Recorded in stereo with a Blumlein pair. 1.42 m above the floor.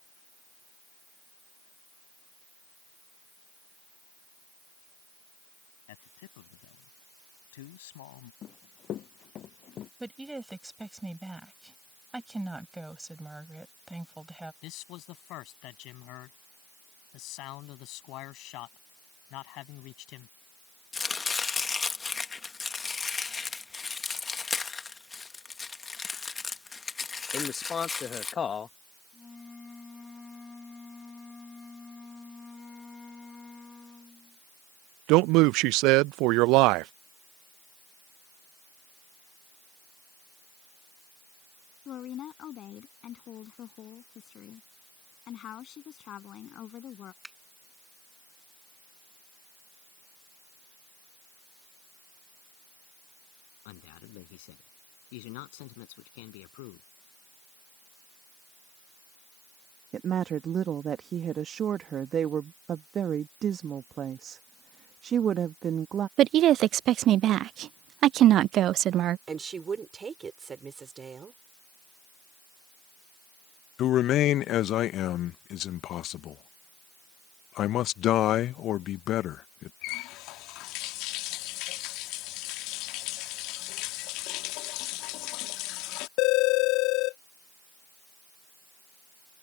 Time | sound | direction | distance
5.9 | a man speaking | 55° left | ?
8.4 | running footsteps | 30° left | ?
10.0 | a woman speaking | 5° right | ?
14.6 | a man speaking | 40° left | ?
20.9 | chopping | 15° left | ?
27.3 | a man speaking | 20° left | ?
29.1 | a flute | 10° left | ?
35.1 | a man speaking | 40° right | ?
41.9 | a woman speaking | 30° left | ?
47.2 | a finger snap | 5° right | ?
53.6 | a man speaking | 45° left | ?
59.9 | a woman speaking | 25° right | ?
66.2 | a woman speaking | 30° right | ?
69.3 | a woman speaking | 20° right | ?
73.8 | a man speaking | 35° left | ?
79.8 | a running tap | 40° left | ?
86.2 | a phone ringing | 40° left | ?